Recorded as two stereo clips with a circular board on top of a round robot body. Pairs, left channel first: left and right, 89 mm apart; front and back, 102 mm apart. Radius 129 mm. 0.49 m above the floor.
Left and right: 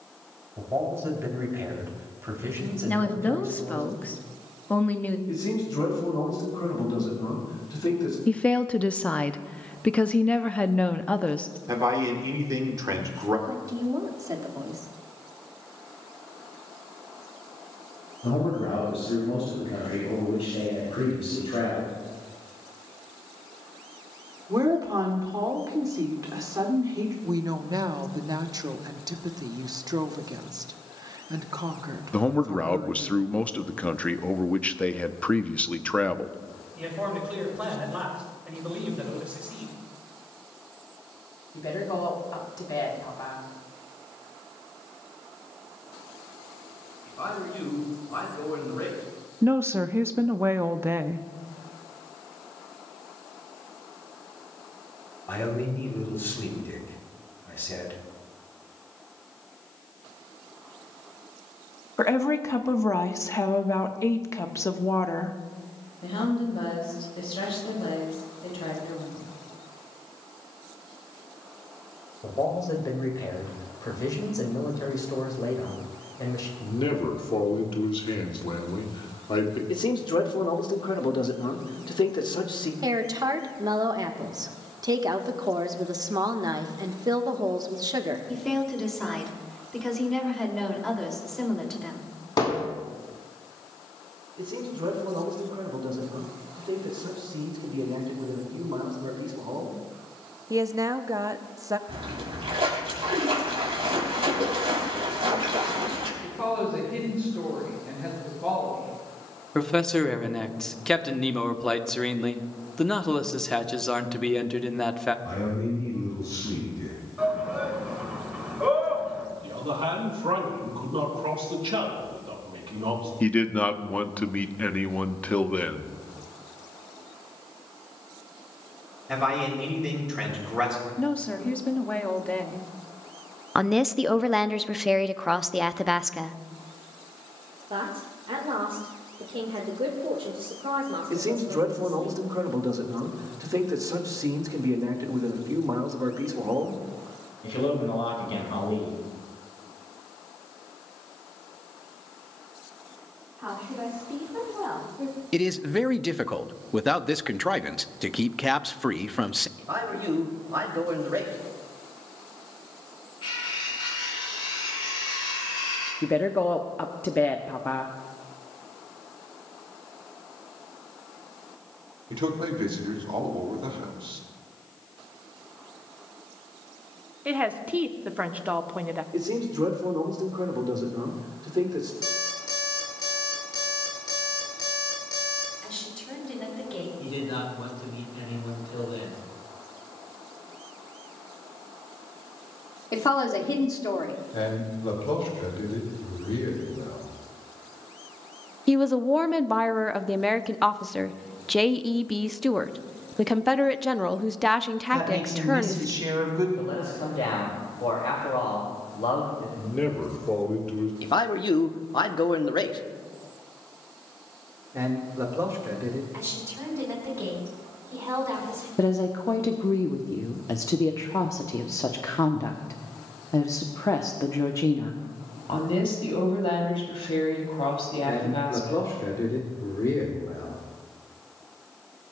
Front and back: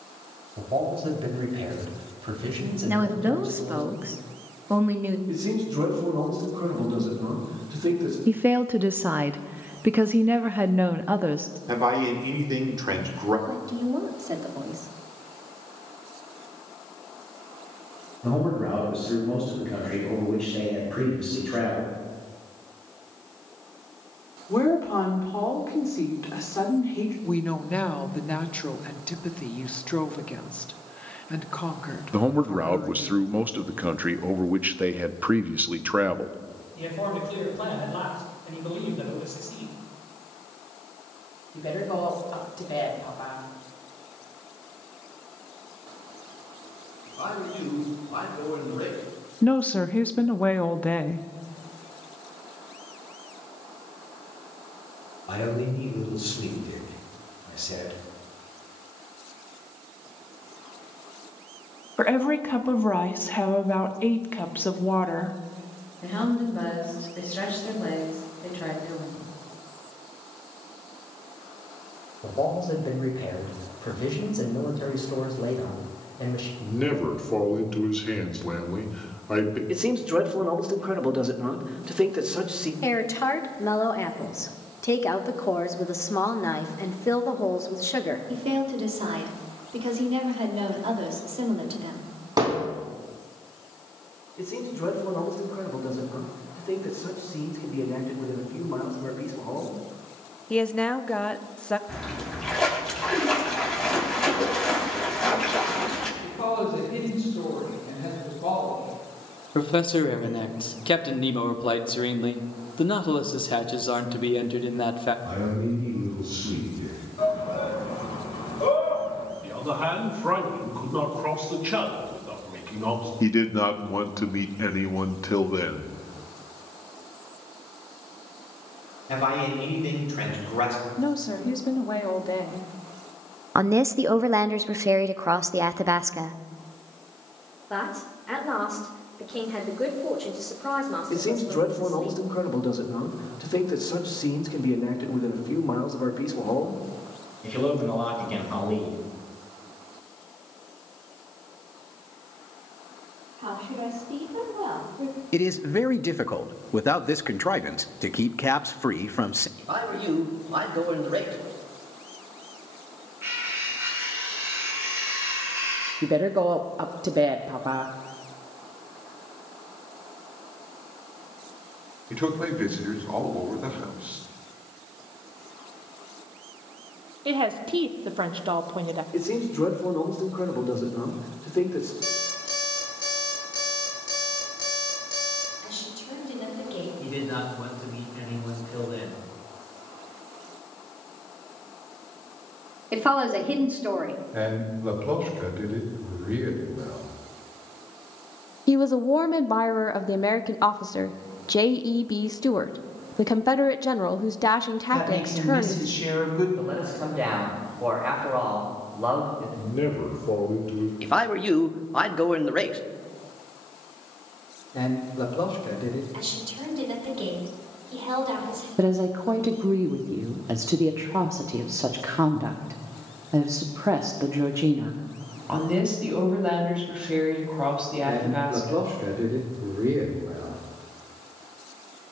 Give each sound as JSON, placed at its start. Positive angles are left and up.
{"t": 0.6, "sound": "a man speaking", "azimuth_deg": -150, "distance_m": 3.0}
{"t": 2.9, "sound": "a woman speaking", "azimuth_deg": 135, "distance_m": 1.3}
{"t": 5.3, "sound": "a man speaking", "azimuth_deg": 135, "distance_m": 6.0}
{"t": 8.3, "sound": "a woman speaking", "azimuth_deg": 140, "distance_m": 0.7}
{"t": 11.7, "sound": "a man speaking", "azimuth_deg": -135, "distance_m": 2.5}
{"t": 13.5, "sound": "a woman speaking", "azimuth_deg": -135, "distance_m": 2.0}
{"t": 18.2, "sound": "a man speaking", "azimuth_deg": 85, "distance_m": 6.0}
{"t": 24.5, "sound": "a woman speaking", "azimuth_deg": -55, "distance_m": 2.0}
{"t": 27.2, "sound": "a woman speaking", "azimuth_deg": -70, "distance_m": 1.1}
{"t": 32.1, "sound": "a man speaking", "azimuth_deg": 135, "distance_m": 0.8}
{"t": 36.8, "sound": "a man speaking", "azimuth_deg": -15, "distance_m": 6.5}
{"t": 41.5, "sound": "a woman speaking", "azimuth_deg": 40, "distance_m": 3.5}
{"t": 47.1, "sound": "a man speaking", "azimuth_deg": 30, "distance_m": 6.5}
{"t": 49.4, "sound": "a woman speaking", "azimuth_deg": -60, "distance_m": 0.7}
{"t": 55.3, "sound": "a man speaking", "azimuth_deg": 25, "distance_m": 4.0}
{"t": 62.0, "sound": "a woman speaking", "azimuth_deg": 60, "distance_m": 1.2}
{"t": 66.0, "sound": "a woman speaking", "azimuth_deg": 75, "distance_m": 5.5}
{"t": 72.2, "sound": "a man speaking", "azimuth_deg": 45, "distance_m": 3.5}
{"t": 76.6, "sound": "a man speaking", "azimuth_deg": 85, "distance_m": 2.5}
{"t": 79.7, "sound": "a man speaking", "azimuth_deg": 100, "distance_m": 1.6}
{"t": 82.8, "sound": "a woman speaking", "azimuth_deg": -55, "distance_m": 1.4}
{"t": 88.3, "sound": "a woman speaking", "azimuth_deg": 175, "distance_m": 2.5}
{"t": 92.4, "sound": "hammering", "azimuth_deg": 130, "distance_m": 4.0}
{"t": 94.4, "sound": "a man speaking", "azimuth_deg": -65, "distance_m": 5.0}
{"t": 100.5, "sound": "a woman speaking", "azimuth_deg": -75, "distance_m": 0.8}
{"t": 101.9, "sound": "a splash", "azimuth_deg": -85, "distance_m": 3.5}
{"t": 106.2, "sound": "a woman speaking", "azimuth_deg": 10, "distance_m": 6.0}
{"t": 109.5, "sound": "a man speaking", "azimuth_deg": 5, "distance_m": 1.1}
{"t": 115.2, "sound": "a man speaking", "azimuth_deg": 135, "distance_m": 6.0}
{"t": 117.2, "sound": "a shout", "azimuth_deg": -15, "distance_m": 5.5}
{"t": 119.4, "sound": "a man speaking", "azimuth_deg": -105, "distance_m": 4.5}
{"t": 123.2, "sound": "a man speaking", "azimuth_deg": 25, "distance_m": 1.0}
{"t": 129.1, "sound": "a man speaking", "azimuth_deg": -5, "distance_m": 7.0}
{"t": 131.0, "sound": "a woman speaking", "azimuth_deg": 20, "distance_m": 1.6}
{"t": 133.6, "sound": "a woman speaking", "azimuth_deg": -175, "distance_m": 0.7}
{"t": 137.7, "sound": "a man speaking", "azimuth_deg": -85, "distance_m": 1.8}
{"t": 141.1, "sound": "a man speaking", "azimuth_deg": -45, "distance_m": 2.0}
{"t": 147.4, "sound": "a man speaking", "azimuth_deg": 80, "distance_m": 5.5}
{"t": 153.4, "sound": "a woman speaking", "azimuth_deg": -175, "distance_m": 4.0}
{"t": 155.3, "sound": "a man speaking", "azimuth_deg": -5, "distance_m": 0.7}
{"t": 159.6, "sound": "a man speaking", "azimuth_deg": -150, "distance_m": 2.5}
{"t": 163.2, "sound": "cutlery clinking", "azimuth_deg": 115, "distance_m": 7.5}
{"t": 166.0, "sound": "a woman speaking", "azimuth_deg": 150, "distance_m": 0.8}
{"t": 172.1, "sound": "a man speaking", "azimuth_deg": -105, "distance_m": 2.5}
{"t": 177.2, "sound": "a woman speaking", "azimuth_deg": -160, "distance_m": 1.0}
{"t": 179.1, "sound": "a man speaking", "azimuth_deg": -60, "distance_m": 2.5}
{"t": 182.0, "sound": "an alarm clock", "azimuth_deg": 45, "distance_m": 4.0}
{"t": 185.6, "sound": "a woman speaking", "azimuth_deg": 10, "distance_m": 7.5}
{"t": 187.0, "sound": "a man speaking", "azimuth_deg": 70, "distance_m": 5.5}
{"t": 192.9, "sound": "a woman speaking", "azimuth_deg": 110, "distance_m": 1.8}
{"t": 194.3, "sound": "a man speaking", "azimuth_deg": 110, "distance_m": 3.0}
{"t": 198.7, "sound": "a woman speaking", "azimuth_deg": 0, "distance_m": 0.7}
{"t": 204.9, "sound": "a woman speaking", "azimuth_deg": -45, "distance_m": 4.0}
{"t": 206.6, "sound": "a man speaking", "azimuth_deg": 110, "distance_m": 2.5}
{"t": 209.6, "sound": "a man speaking", "azimuth_deg": 10, "distance_m": 1.9}
{"t": 211.0, "sound": "a man speaking", "azimuth_deg": 80, "distance_m": 1.1}
{"t": 214.7, "sound": "a man speaking", "azimuth_deg": -35, "distance_m": 1.8}
{"t": 216.1, "sound": "a woman speaking", "azimuth_deg": -150, "distance_m": 4.5}
{"t": 218.8, "sound": "a woman speaking", "azimuth_deg": 130, "distance_m": 1.0}
{"t": 225.5, "sound": "a woman speaking", "azimuth_deg": 100, "distance_m": 5.5}
{"t": 228.1, "sound": "a man speaking", "azimuth_deg": 130, "distance_m": 2.0}